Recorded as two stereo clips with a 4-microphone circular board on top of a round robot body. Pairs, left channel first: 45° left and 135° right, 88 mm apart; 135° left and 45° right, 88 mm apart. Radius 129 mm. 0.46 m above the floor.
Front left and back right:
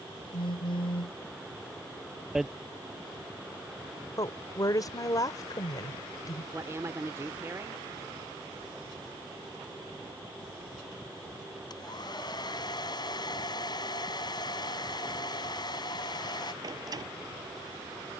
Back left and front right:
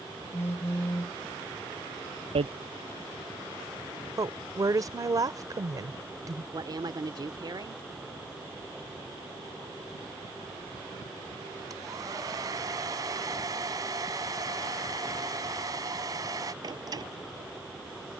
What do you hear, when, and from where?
0.3 s a phone buzzing: 70° left
2.4 s hammering: 50° right
4.2 s a woman speaking: straight ahead
6.5 s a woman speaking: 80° right
11.7 s a hair dryer: 5° left
16.6 s a door slam: 90° right